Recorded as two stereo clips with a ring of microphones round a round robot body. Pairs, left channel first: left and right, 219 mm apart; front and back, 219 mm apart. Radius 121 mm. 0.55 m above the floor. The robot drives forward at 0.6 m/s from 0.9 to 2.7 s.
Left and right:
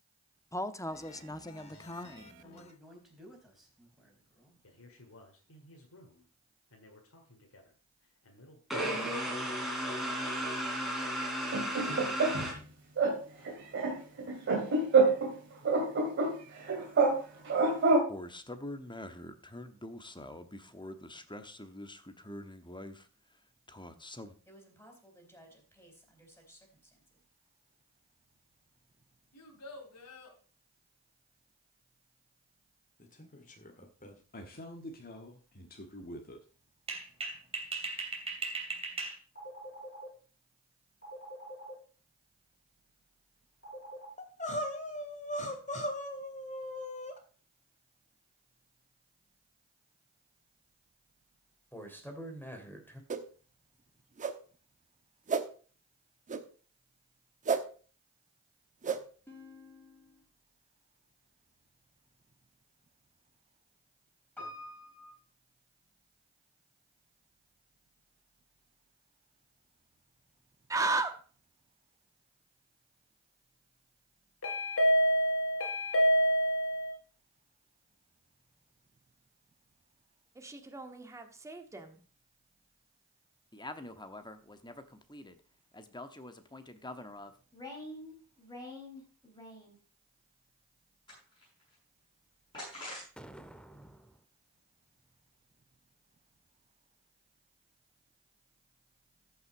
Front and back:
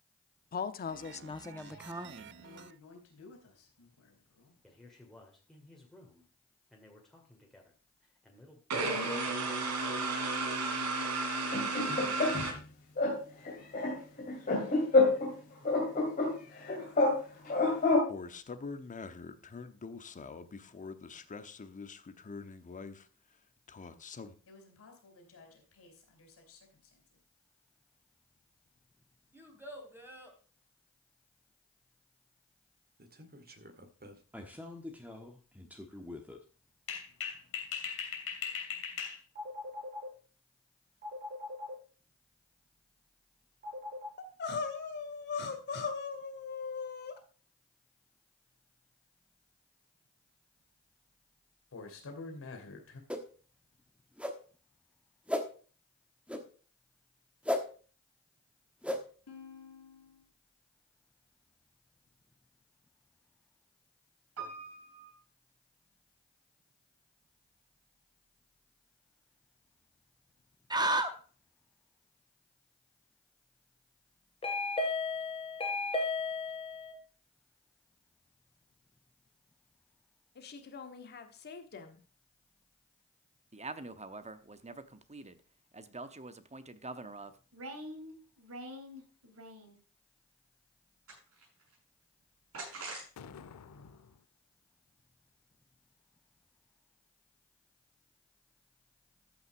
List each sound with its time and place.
0.5 s a woman speaking: 20° left, 0.8 m; by 2.4 s 160° left, 0.7 m
2.4 s a man speaking: straight ahead, 4 m
4.6 s a man speaking: 90° left, 2 m
8.7 s a blender: straight behind, 2 m
11.5 s laughter: 60° right, 2.5 m
18.1 s a man speaking: 30° left, 1.0 m
24.4 s a woman speaking: 10° left, 4 m
29.3 s a child speaking: 100° left, 2.5 m
33.0 s a man speaking: 140° left, 1.9 m
34.3 s a man speaking: 100° left, 1.3 m
36.9 s a clap: 25° right, 3 m
39.4 s a phone ringing: 140° left, 8 m
44.2 s crying: 35° left, 1.9 m
51.7 s a man speaking: 10° left, 3 m
53.1 s a whoosh: 100° right, 1.1 m
59.3 s a guitar: 10° left, 3.5 m
64.4 s a piano: 175° left, 5.5 m
70.7 s a scream: 140° right, 0.7 m
74.4 s a chime: 65° left, 2 m
80.3 s a woman speaking: 20° right, 1.4 m
83.5 s a man speaking: 145° left, 0.9 m
87.5 s a woman speaking: 165° left, 3 m
91.1 s crushing: 160° left, 6.5 m
93.2 s an explosion: 5° left, 0.7 m